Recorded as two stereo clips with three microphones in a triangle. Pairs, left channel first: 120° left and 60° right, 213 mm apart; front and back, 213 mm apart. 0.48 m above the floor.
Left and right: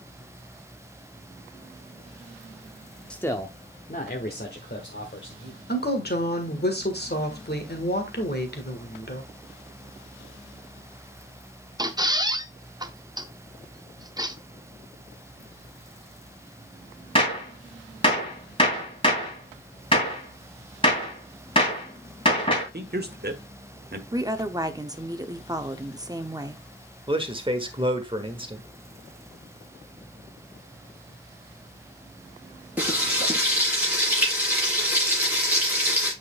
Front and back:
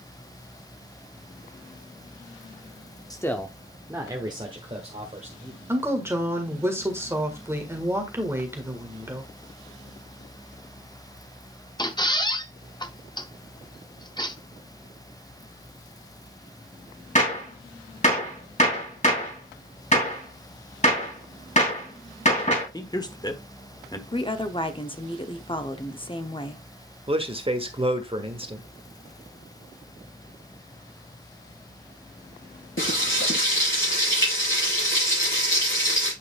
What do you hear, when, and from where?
3.1 s a man speaking: 40° left, 0.8 m; by 5.6 s 130° left, 1.8 m
5.7 s a woman speaking: 105° left, 1.6 m
11.8 s a squeak: 25° right, 0.7 m
17.1 s a gunshot: 55° left, 3 m
22.7 s a man speaking: 65° right, 1.2 m
24.1 s a woman speaking: 15° right, 0.8 m
27.1 s a man speaking: 120° right, 1.2 m
32.8 s frying: 25° left, 5 m